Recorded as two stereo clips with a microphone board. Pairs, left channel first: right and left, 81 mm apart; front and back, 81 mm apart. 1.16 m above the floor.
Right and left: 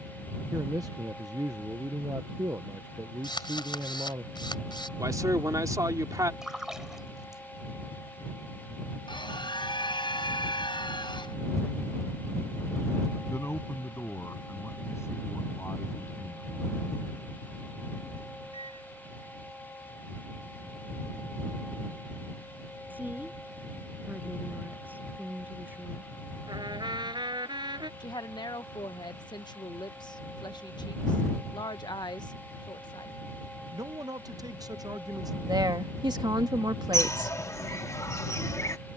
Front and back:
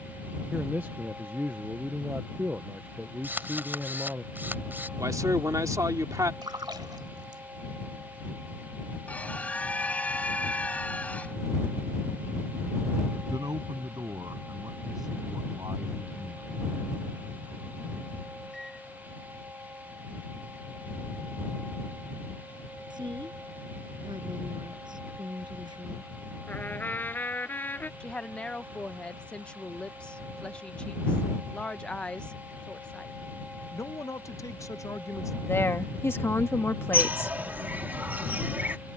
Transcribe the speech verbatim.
Here in this camp, as usual, we do not feel it much, but we see the animal. Why, sir, when I saw you pat... Then open the door and let me see what lies within. See? cried Lady Onyx, clinging to the shore. She had a narrow forehead, sensual lips, fleshy cheeks, large eyes, short-sighted. No one ought to take such arguments. There, he's calling for more plates.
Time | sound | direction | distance
0.5 | a man speaking | 120° left | ?
3.2 | a drill | 115° right | ?
5.0 | a man speaking | 135° left | ?
6.4 | a splash | 175° left | ?
9.1 | a scream | 70° right | ?
13.3 | a man speaking | 145° right | ?
18.5 | a microwave | 90° left | ?
22.9 | a woman speaking | 160° left | ?
26.5 | a trumpet | 65° left | ?
28.0 | a woman speaking | 75° right | ?
33.7 | a man speaking | 50° left | ?
35.5 | a woman speaking | 60° left | ?
36.9 | a bird | 120° right | ?